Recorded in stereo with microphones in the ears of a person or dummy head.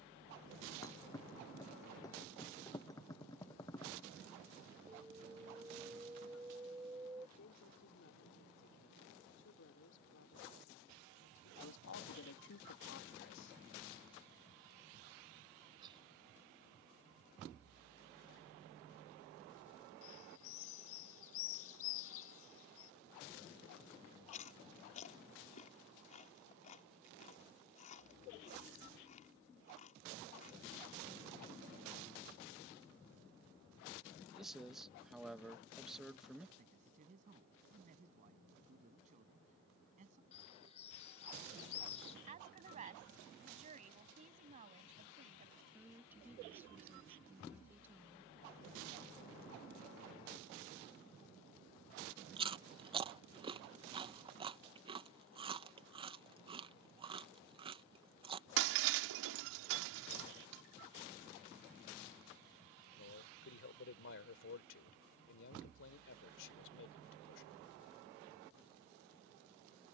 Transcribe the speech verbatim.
This is, however, absurd for me. As for the rest, the jury will please acknowledge a plea of failure to do this research in healthy time. Nor could he help but admire her fortitude and the uncomplaining effort she was making to push on.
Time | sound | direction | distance
0.8 | a thud | 15° left (ahead or behind) | ?
4.9 | an alarm | 10° right (ahead or behind) | ?
7.4 | a woman speaking | 75° left (ahead or behind) | ?
11.6 | a man speaking | 65° left (ahead or behind) | ?
15.8 | a cough | 20° right (ahead or behind) | ?
20.0 | a bird | 85° left | ?
24.3 | chewing | 35° left (ahead or behind) | ?
34.4 | a man speaking | centre (ahead or behind) | ?
36.6 | a man speaking | 35° right (ahead or behind) | ?
40.3 | a bird | 40° left (ahead or behind) | ?
42.3 | a woman speaking | 40° right (ahead or behind) | ?
45.7 | a woman speaking | 10° right (ahead or behind) | ?
52.4 | chewing | 30° right (ahead or behind) | ?
58.6 | breaking glass | 65° right (ahead or behind) | ?
63.0 | a man speaking | 75° left (ahead or behind) | ?